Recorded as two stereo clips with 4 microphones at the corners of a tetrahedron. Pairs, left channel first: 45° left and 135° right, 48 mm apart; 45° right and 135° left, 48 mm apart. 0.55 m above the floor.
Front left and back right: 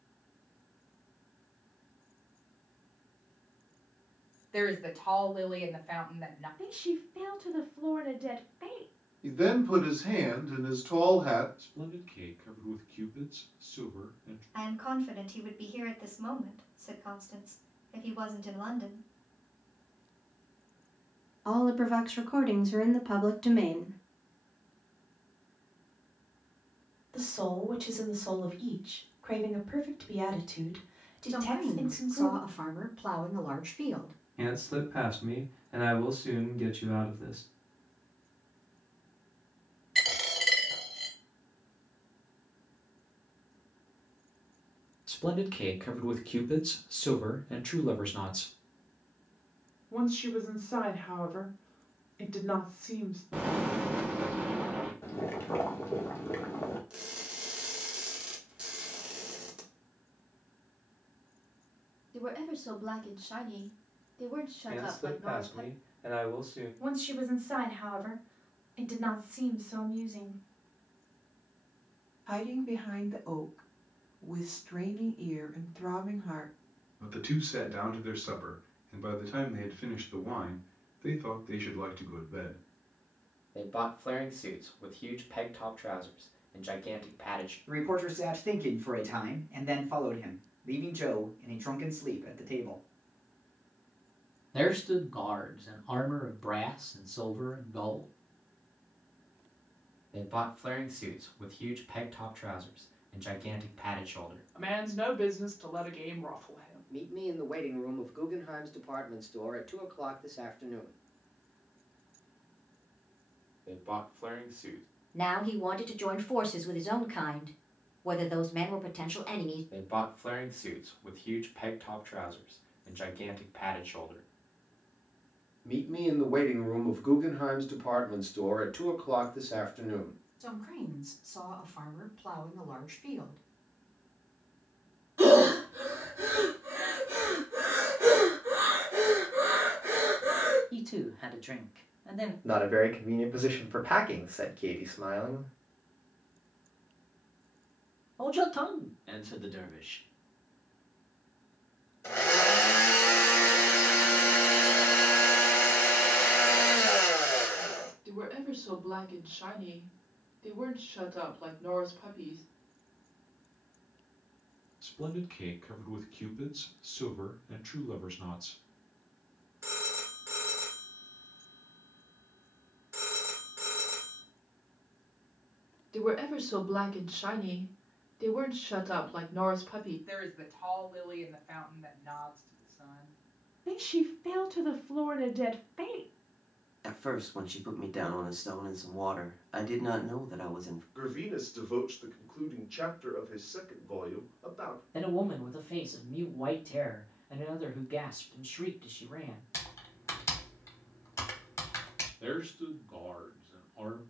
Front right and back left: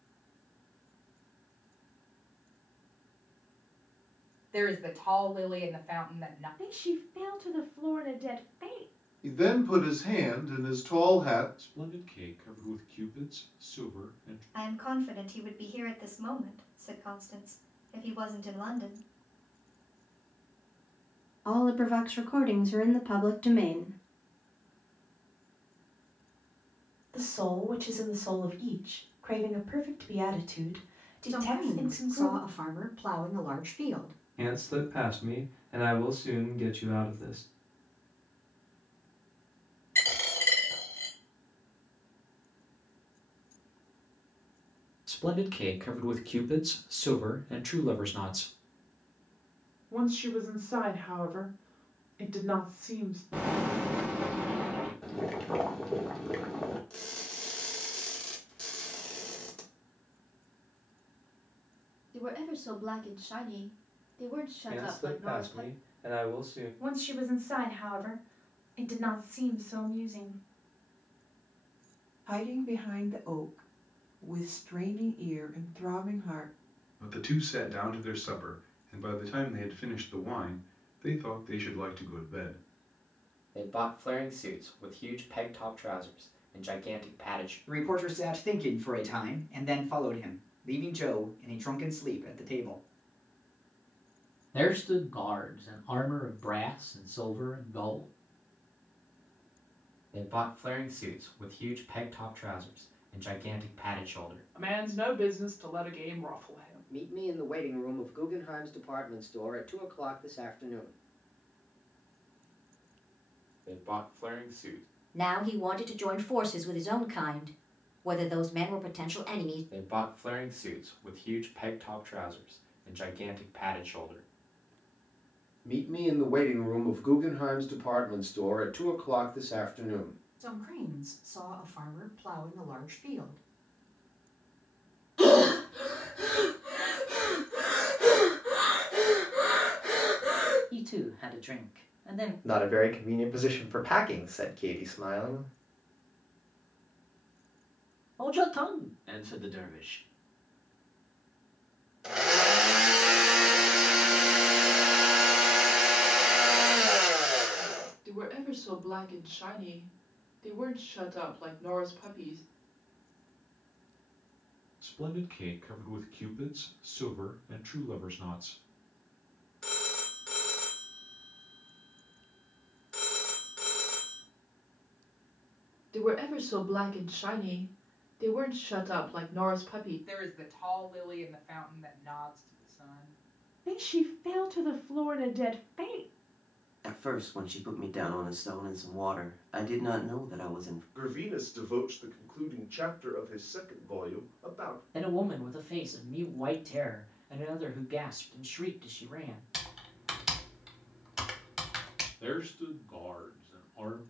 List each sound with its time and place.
4.5 s a woman speaking: 115° left, 1.6 m
6.6 s a woman speaking: 170° left, 0.8 m
9.2 s a man speaking: 100° right, 1.1 m
11.6 s a man speaking: 135° right, 1.8 m
14.5 s a woman speaking: 165° left, 1.5 m
21.4 s a woman speaking: 35° right, 0.7 m
27.1 s a woman speaking: 145° left, 1.6 m
31.3 s a woman speaking: 165° left, 1.2 m
34.4 s a man speaking: 165° left, 1.8 m
40.0 s a dropped coin: 40° right, 0.7 m
45.1 s a man speaking: 45° left, 0.7 m
49.9 s a woman speaking: 95° left, 0.7 m
53.3 s an explosion: 175° left, 1.1 m
55.0 s boiling: 35° left, 0.5 m
56.9 s crushing: 95° right, 0.7 m
62.1 s a woman speaking: 165° left, 0.7 m
64.7 s a man speaking: 145° left, 1.5 m
66.8 s a woman speaking: 165° left, 1.5 m
72.3 s a woman speaking: 145° left, 1.0 m
77.0 s a man speaking: 130° right, 1.7 m
83.5 s a man speaking: 25° left, 0.8 m
87.7 s a man speaking: 135° right, 1.6 m
94.5 s a man speaking: 40° right, 1.1 m
100.1 s a man speaking: 145° left, 2.0 m
104.5 s a woman speaking: 135° left, 1.3 m
106.9 s a man speaking: 45° right, 0.7 m
113.7 s a man speaking: 170° left, 1.2 m
115.1 s a woman speaking: 50° left, 0.6 m
119.7 s a man speaking: 80° left, 1.0 m
125.7 s a man speaking: 25° right, 1.0 m
130.4 s a woman speaking: 130° left, 1.5 m
135.2 s breathing: 125° right, 1.0 m
140.7 s a man speaking: 155° left, 0.7 m
142.4 s a man speaking: 115° right, 0.8 m
148.2 s a man speaking: 155° left, 0.8 m
152.0 s a blender: 60° left, 0.6 m
158.1 s a woman speaking: 145° right, 1.5 m
164.8 s a man speaking: 130° left, 1.7 m
169.6 s a phone ringing: 120° right, 0.8 m
175.9 s a woman speaking: 155° left, 1.4 m
180.1 s a woman speaking: 135° right, 1.7 m
183.7 s a woman speaking: 170° left, 0.6 m
186.8 s a man speaking: 160° left, 0.7 m
190.9 s a man speaking: 140° left, 1.4 m
194.9 s a man speaking: 70° left, 0.9 m
199.5 s typing on a keyboard: 50° left, 0.6 m
202.2 s a man speaking: 90° right, 1.0 m